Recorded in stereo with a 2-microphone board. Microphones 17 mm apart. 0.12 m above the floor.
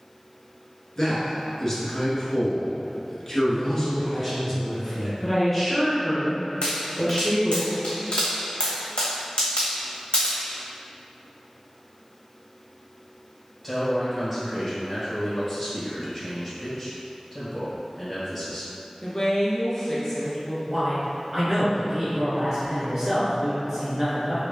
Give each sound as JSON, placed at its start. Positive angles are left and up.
{"t": 1.0, "sound": "a man speaking", "side_deg": 30, "distance_m": 1.2}
{"t": 3.5, "sound": "a man speaking", "side_deg": -15, "distance_m": 1.7}
{"t": 5.2, "sound": "a woman speaking", "side_deg": 5, "distance_m": 1.7}
{"t": 6.6, "sound": "a pop", "side_deg": 85, "distance_m": 1.6}
{"t": 13.6, "sound": "a man speaking", "side_deg": 10, "distance_m": 1.7}
{"t": 19.0, "sound": "a woman speaking", "side_deg": 25, "distance_m": 1.4}
{"t": 20.7, "sound": "a man speaking", "side_deg": -30, "distance_m": 1.9}